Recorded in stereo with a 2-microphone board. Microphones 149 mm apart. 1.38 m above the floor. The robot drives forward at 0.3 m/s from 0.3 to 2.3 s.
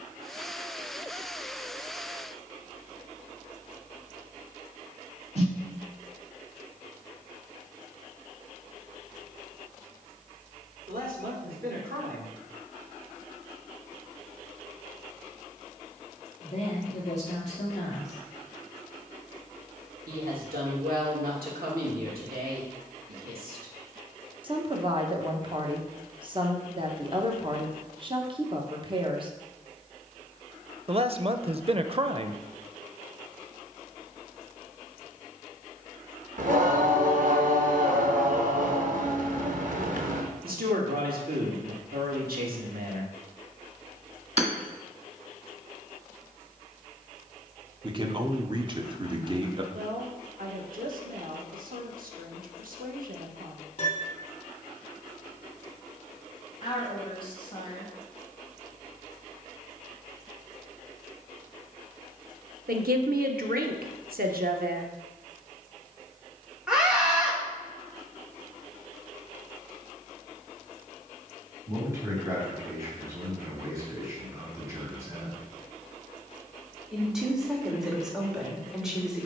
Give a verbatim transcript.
The last month has been a crime. Then he goes down to the lines. He has done well not to come in here today, he hissed. Some provide that one party, some that the other party shall keep up repairs. The last month has been a crime. The steward brought his food, in a thoroughly chastened manner. We can only reach it through the gate of... Well, I have just now discerned strange persuasion upon it. Our orders, sire. Then give me a drink, said Javert. Momentary gratification is limited to a way station of the journey's end. In two seconds it was open, and she was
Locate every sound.
5.3 s a snare drum: 45° right (ahead or behind), 2.5 m
10.9 s a man speaking: 85° right, 3 m
16.4 s a woman speaking: 45° left (ahead or behind), 3.5 m
20.1 s a woman speaking: 85° right, 1.9 m
24.4 s a woman speaking: 35° right (ahead or behind), 1.2 m
30.9 s a man speaking: 40° right (ahead or behind), 0.5 m
36.4 s singing: 60° right (ahead or behind), 1.0 m
40.4 s a man speaking: 80° right, 1.9 m
44.4 s hammering: 45° right (ahead or behind), 1.6 m
47.8 s a man speaking: 30° right (ahead or behind), 1.0 m
49.7 s a woman speaking: 70° right (ahead or behind), 1.4 m
53.8 s a piano: 45° left (ahead or behind), 2.5 m
56.6 s a woman speaking: 35° left (ahead or behind), 2.5 m
62.7 s a woman speaking: 80° right, 0.9 m
66.7 s a scream: 5° right (ahead or behind), 2.5 m
71.7 s a man speaking: 20° right (ahead or behind), 3 m
76.9 s a woman speaking: 5° right (ahead or behind), 2.5 m